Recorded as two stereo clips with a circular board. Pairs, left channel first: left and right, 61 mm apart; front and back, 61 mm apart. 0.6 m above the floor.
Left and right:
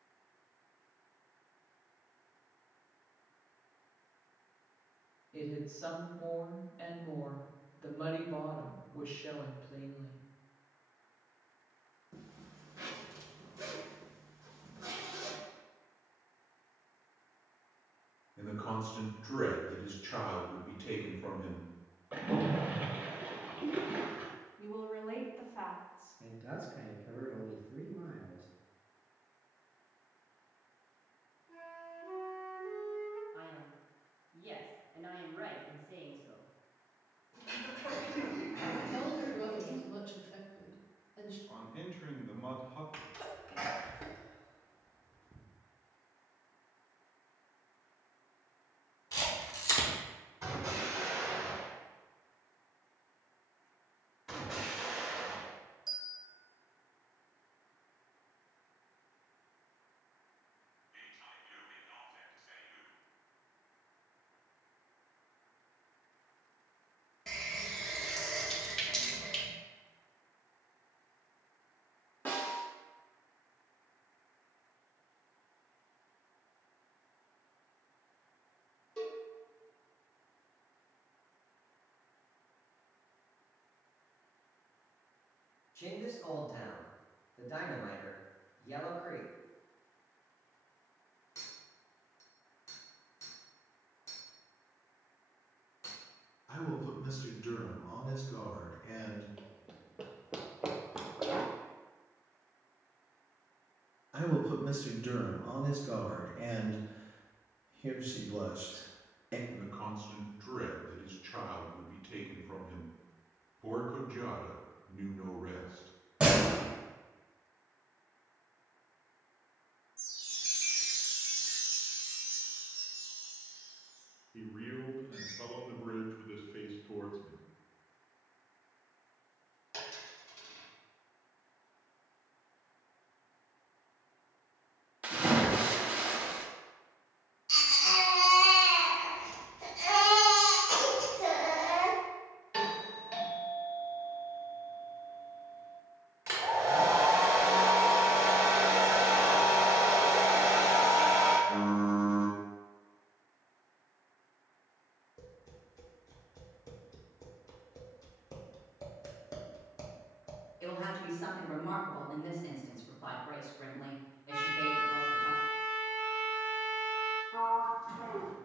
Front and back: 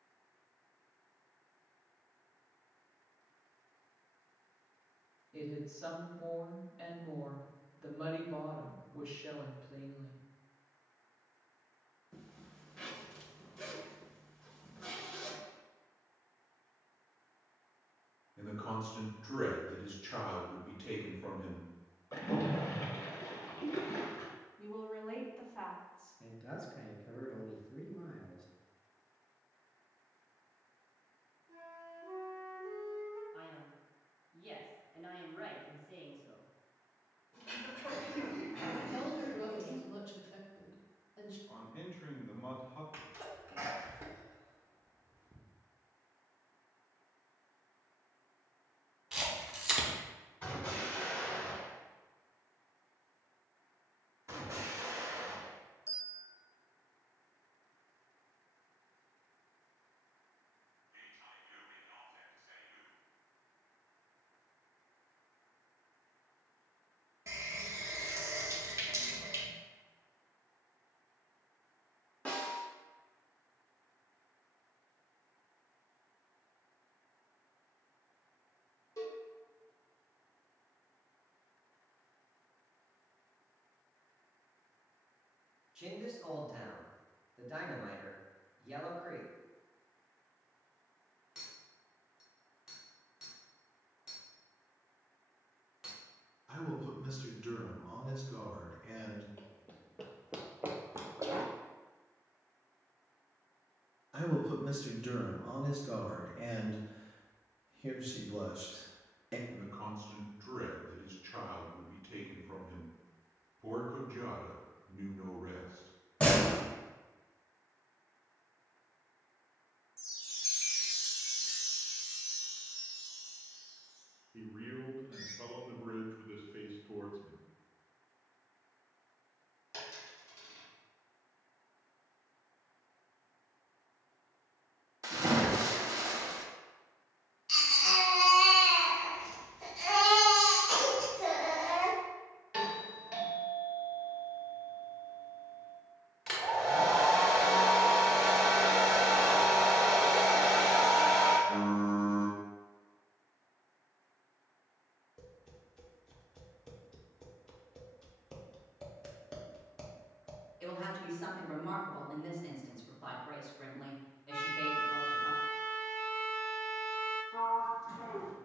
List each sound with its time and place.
5.3 s a woman speaking: 115° left, 1.2 m
12.1 s a zipper: 75° right, 0.7 m
18.4 s a man speaking: 90° left, 1.6 m
22.1 s a splash: 30° right, 0.6 m
24.6 s a woman speaking: 65° left, 1.0 m
26.2 s a man speaking: 65° right, 0.7 m
31.5 s a flute: 170° left, 0.6 m
33.3 s a man speaking: 85° right, 1.2 m
37.3 s throat clearing: 70° left, 1.9 m
38.8 s a woman speaking: 30° left, 1.9 m
41.5 s a man speaking: 25° left, 1.0 m
42.9 s a sneeze: 165° left, 0.7 m
49.1 s a camera shutter: 100° left, 0.7 m
50.4 s an explosion: 60° right, 1.2 m
54.3 s an explosion: 175° right, 0.8 m
55.9 s a bell: 10° right, 1.0 m
60.9 s whispering: 175° right, 0.9 m
67.3 s a running tap: 175° left, 0.6 m
72.2 s a snare drum: 55° left, 1.0 m
79.0 s a cowbell: 20° left, 1.4 m
85.8 s a man speaking: 105° left, 1.2 m
91.3 s a clink: 100° left, 1.1 m
96.5 s a man speaking: 105° left, 1.2 m
99.4 s running footsteps: 15° right, 0.7 m; by 101.5 s 170° right, 1.0 m
104.1 s a man speaking: 95° right, 0.8 m
109.5 s a man speaking: 165° right, 0.9 m
116.2 s a door slam: 40° right, 0.8 m
120.0 s a chime: 100° right, 1.1 m
124.3 s a man speaking: 155° left, 0.7 m
129.7 s a dropped coin: 45° left, 1.7 m
135.0 s a splash: 155° right, 0.5 m
137.5 s a baby crying: 90° left, 1.5 m
142.5 s a doorbell: 130° left, 1.1 m
146.3 s a hair dryer: 80° right, 1.0 m
151.5 s typing on a keyboard: 25° right, 0.7 m
155.2 s tapping: 80° left, 0.6 m
160.6 s a woman speaking: 75° left, 1.9 m
164.3 s a trumpet: 20° right, 1.4 m
167.3 s a sliding door: 15° left, 1.4 m